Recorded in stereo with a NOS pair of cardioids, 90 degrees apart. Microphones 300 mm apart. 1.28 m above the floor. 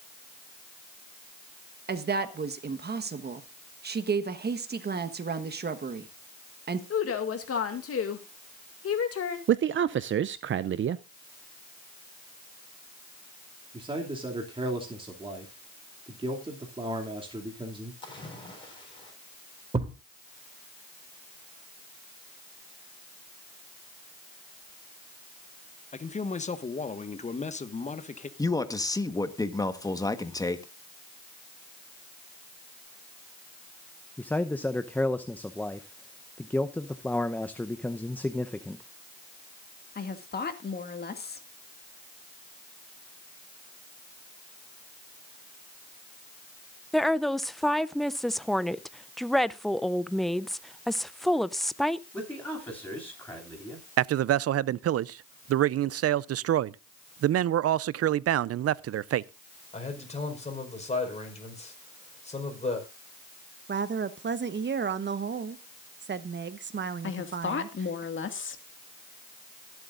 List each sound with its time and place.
1.9 s a woman speaking: 35° right, 1.3 m
6.9 s a woman speaking: 50° left, 2 m
9.5 s a man speaking: 40° right, 0.5 m
13.7 s a man speaking: 15° right, 2.5 m
18.0 s a splash: 15° left, 5.5 m
19.7 s a thud: 20° right, 2.5 m
25.9 s a man speaking: 25° left, 1.5 m
28.4 s a man speaking: 10° left, 1.4 m
34.2 s a man speaking: 5° left, 0.8 m
40.0 s a woman speaking: 30° left, 2 m
46.9 s a woman speaking: straight ahead, 0.6 m
52.1 s a man speaking: 5° left, 10 m
54.0 s a man speaking: 55° right, 0.5 m
59.7 s a man speaking: 20° left, 5 m
63.7 s a woman speaking: 35° right, 1.2 m
67.0 s a woman speaking: 40° left, 2 m